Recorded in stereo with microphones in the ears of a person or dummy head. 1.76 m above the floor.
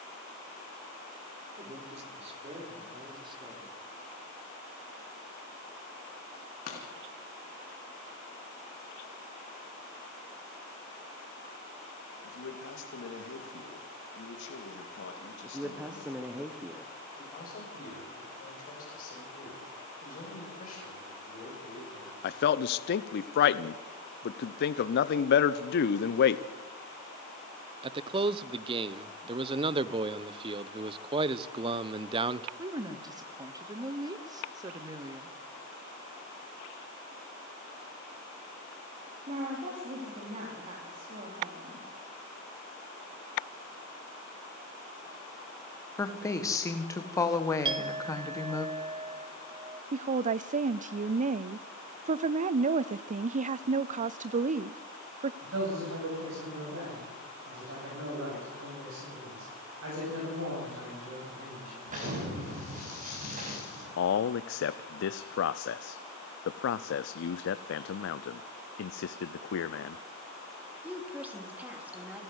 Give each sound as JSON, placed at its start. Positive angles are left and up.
{"t": 1.6, "sound": "a man speaking", "side_deg": -45, "distance_m": 6.5}
{"t": 6.7, "sound": "a pop", "side_deg": 45, "distance_m": 4.0}
{"t": 12.2, "sound": "a man speaking", "side_deg": 65, "distance_m": 3.0}
{"t": 15.4, "sound": "a man speaking", "side_deg": -5, "distance_m": 1.4}
{"t": 17.2, "sound": "a man speaking", "side_deg": 45, "distance_m": 7.0}
{"t": 22.2, "sound": "a man speaking", "side_deg": 65, "distance_m": 0.8}
{"t": 27.8, "sound": "a man speaking", "side_deg": -30, "distance_m": 0.8}
{"t": 32.6, "sound": "a woman speaking", "side_deg": -15, "distance_m": 0.9}
{"t": 39.3, "sound": "a woman speaking", "side_deg": -30, "distance_m": 4.0}
{"t": 46.0, "sound": "a woman speaking", "side_deg": 15, "distance_m": 1.7}
{"t": 47.6, "sound": "a clink", "side_deg": -30, "distance_m": 1.6}
{"t": 49.9, "sound": "a woman speaking", "side_deg": -35, "distance_m": 0.6}
{"t": 55.4, "sound": "a man speaking", "side_deg": -80, "distance_m": 8.5}
{"t": 61.9, "sound": "an explosion", "side_deg": -40, "distance_m": 6.0}
{"t": 64.0, "sound": "a man speaking", "side_deg": 65, "distance_m": 0.6}
{"t": 70.8, "sound": "a woman speaking", "side_deg": -10, "distance_m": 4.0}